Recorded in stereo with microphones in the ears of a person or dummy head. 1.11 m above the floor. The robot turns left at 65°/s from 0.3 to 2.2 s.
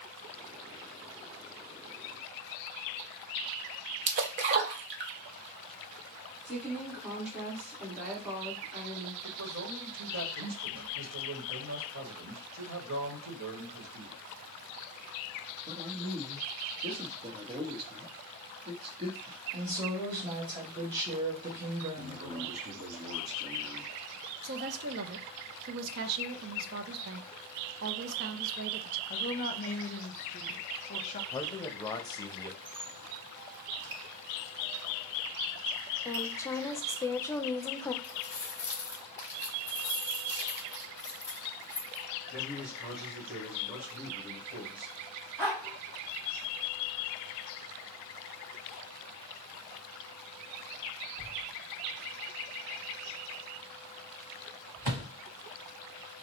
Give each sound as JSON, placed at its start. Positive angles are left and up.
{"t": 4.1, "sound": "a splash", "side_deg": -50, "distance_m": 0.6}
{"t": 6.5, "sound": "a woman speaking", "side_deg": -10, "distance_m": 1.4}
{"t": 9.2, "sound": "a man speaking", "side_deg": -65, "distance_m": 1.1}
{"t": 15.7, "sound": "a man speaking", "side_deg": -30, "distance_m": 0.9}
{"t": 19.5, "sound": "a woman speaking", "side_deg": -20, "distance_m": 1.8}
{"t": 22.0, "sound": "a man speaking", "side_deg": -45, "distance_m": 1.1}
{"t": 24.4, "sound": "a woman speaking", "side_deg": -50, "distance_m": 0.5}
{"t": 29.1, "sound": "a woman speaking", "side_deg": 40, "distance_m": 0.9}
{"t": 31.3, "sound": "a man speaking", "side_deg": 20, "distance_m": 0.7}
{"t": 32.6, "sound": "a squeak", "side_deg": -30, "distance_m": 1.1}
{"t": 36.0, "sound": "a woman speaking", "side_deg": 15, "distance_m": 0.5}
{"t": 38.0, "sound": "keys jangling", "side_deg": 15, "distance_m": 1.3}
{"t": 42.3, "sound": "a man speaking", "side_deg": -5, "distance_m": 1.1}
{"t": 45.4, "sound": "a dog barking", "side_deg": -15, "distance_m": 2.0}
{"t": 51.2, "sound": "a thud", "side_deg": -20, "distance_m": 1.3}